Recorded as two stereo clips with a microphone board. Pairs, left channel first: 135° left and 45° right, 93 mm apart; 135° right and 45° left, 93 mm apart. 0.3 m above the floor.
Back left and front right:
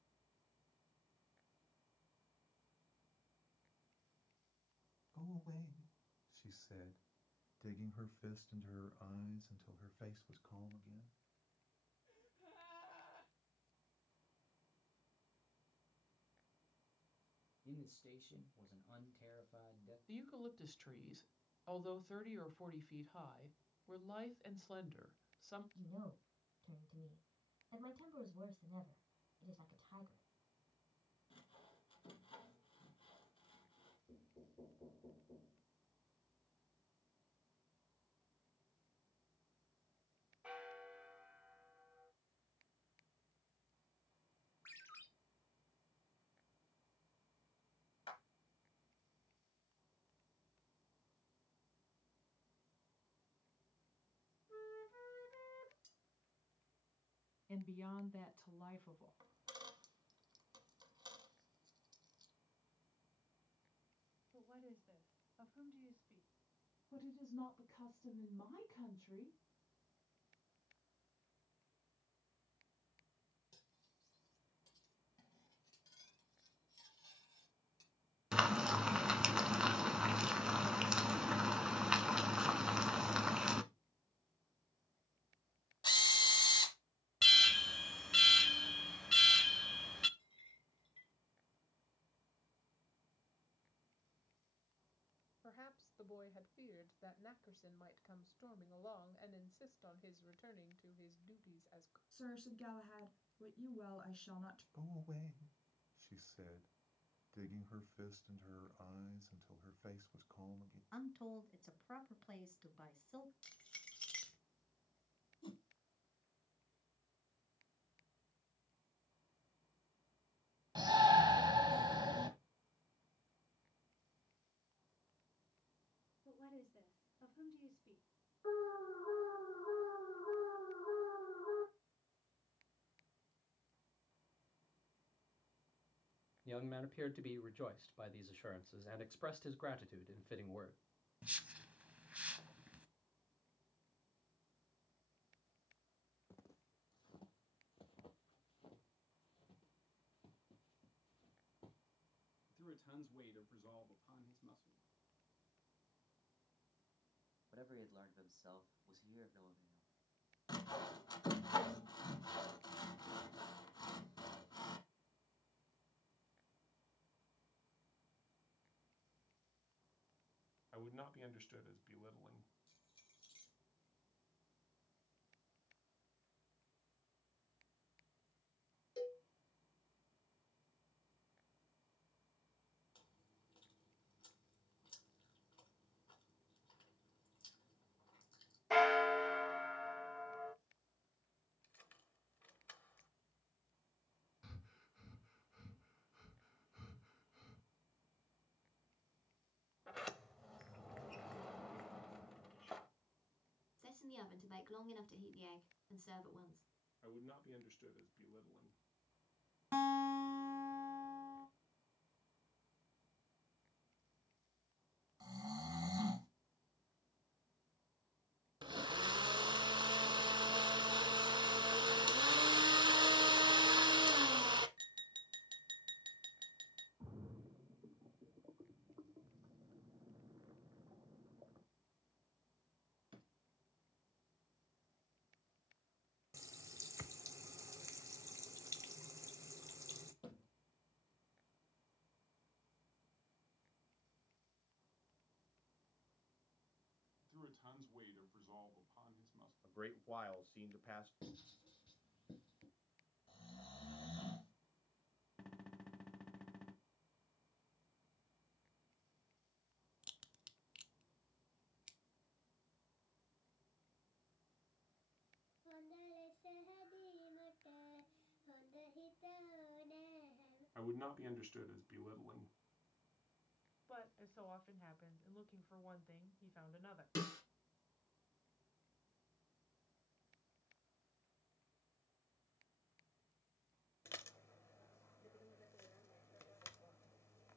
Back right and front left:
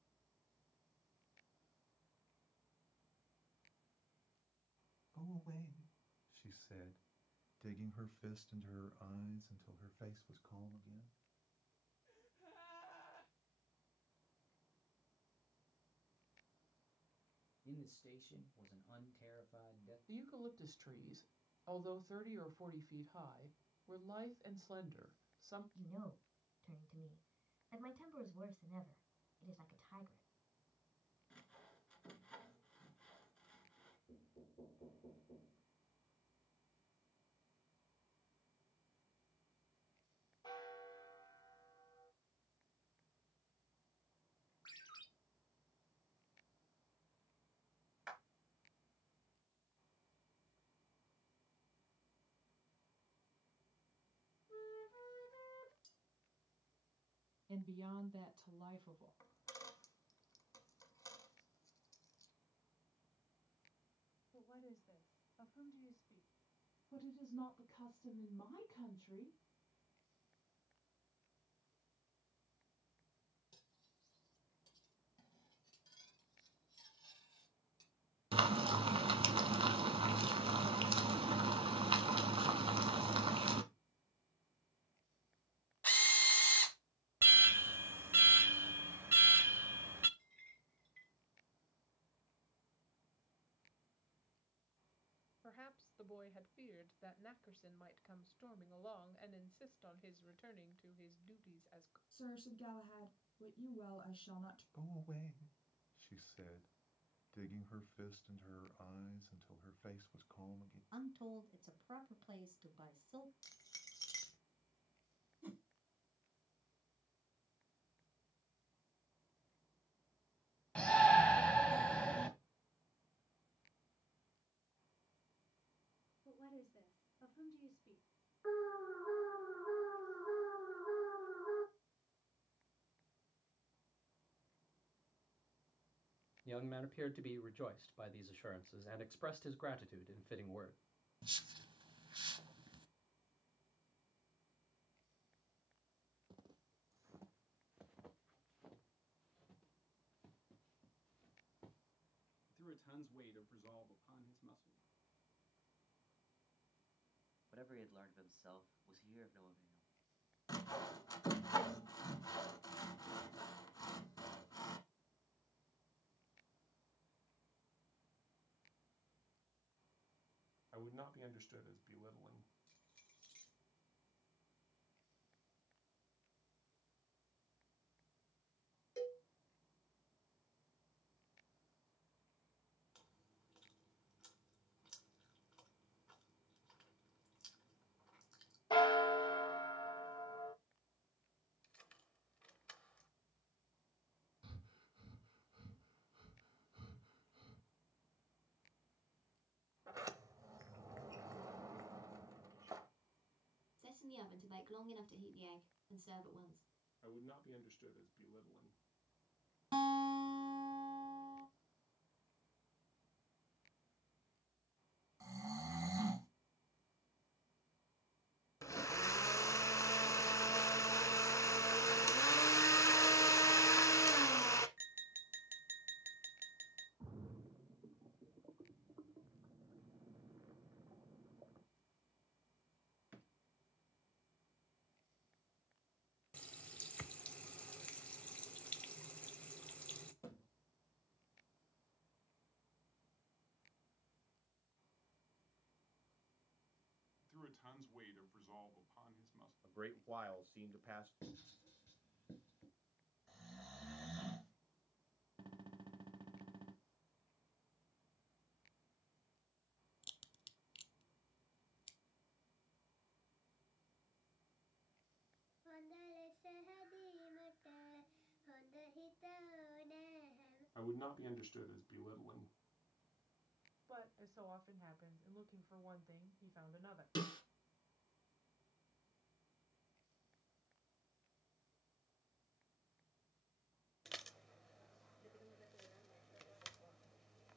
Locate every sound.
5.1 s a man speaking: 175° left, 2.5 m; by 11.2 s 35° left, 1.9 m
12.1 s a gasp: 165° left, 2.5 m
17.6 s a man speaking: 175° right, 1.8 m
20.1 s a woman speaking: 45° left, 1.3 m
25.8 s a woman speaking: 30° right, 3 m
31.3 s sawing: 145° left, 1.7 m
34.1 s knocking: 160° right, 4.5 m
40.4 s a bell: 120° right, 0.7 m
44.6 s a ringtone: 165° right, 1.8 m
48.1 s a clap: 130° left, 3 m
54.5 s a flute: 165° right, 4 m
55.8 s cutlery clinking: 155° right, 3 m
57.5 s a woman speaking: 60° left, 2 m
59.2 s a dropped coin: 85° right, 1.2 m
64.3 s a woman speaking: 110° right, 1.8 m
66.9 s a woman speaking: 175° left, 2.5 m
73.5 s cutlery clinking: 175° right, 3.5 m
78.3 s frying: 35° left, 0.8 m
85.8 s a drill: 155° left, 1.5 m
87.2 s an alarm: 55° left, 0.6 m
90.2 s a clink: 145° left, 2.5 m
95.4 s a woman speaking: 155° left, 1.1 m
102.1 s a woman speaking: 145° right, 4 m
104.7 s a man speaking: 75° right, 1.1 m
110.9 s a woman speaking: 55° left, 2 m
113.4 s keys jangling: 155° right, 1.1 m
115.4 s a whoosh: 115° left, 1.0 m
120.8 s a shout: 60° right, 2 m
126.2 s a woman speaking: 175° left, 5 m
128.4 s an alarm: 145° left, 3 m
136.4 s a man speaking: straight behind, 1.6 m
141.2 s a whoosh: 30° left, 0.7 m
146.3 s footsteps: 70° left, 0.8 m; by 151.8 s 150° left, 3.5 m
152.5 s a man speaking: 175° left, 3 m
157.5 s a man speaking: 30° right, 1.7 m
160.5 s sawing: 175° left, 0.9 m
170.7 s a man speaking: 60° left, 1.9 m
172.7 s keys jangling: 150° left, 3.5 m
179.0 s a cowbell: 170° left, 2.5 m
182.9 s chewing: 130° left, 3 m
188.7 s a bell: 135° right, 0.5 m
191.6 s keys jangling: 170° left, 0.8 m
194.4 s breathing: 45° left, 1.7 m
199.9 s a sliding door: 50° left, 0.9 m
203.8 s a woman speaking: 55° left, 3 m
207.0 s a man speaking: 175° right, 4 m
209.7 s a guitar: 20° left, 1.3 m
215.2 s snoring: 5° right, 1.4 m
218.6 s a blender: 80° right, 0.6 m
224.8 s tapping: 20° right, 0.5 m
227.0 s a splash: 5° right, 0.6 m
233.1 s a drawer: 25° right, 1.6 m
236.3 s a running tap: 70° right, 0.8 m
240.2 s a thud: 170° left, 2 m
247.2 s a man speaking: 40° right, 2.0 m
249.6 s a man speaking: 85° left, 1.5 m
251.2 s writing: 165° left, 5 m
253.3 s snoring: 140° left, 2.5 m
255.4 s a gunshot: 55° left, 0.9 m
260.0 s a crack: 125° right, 0.5 m
265.6 s singing: 140° left, 2.5 m
270.8 s a man speaking: 125° right, 1.9 m
273.9 s a woman speaking: 65° left, 2.0 m
277.1 s a snare drum: 175° right, 2.5 m
284.1 s dishes clattering: 140° left, 0.6 m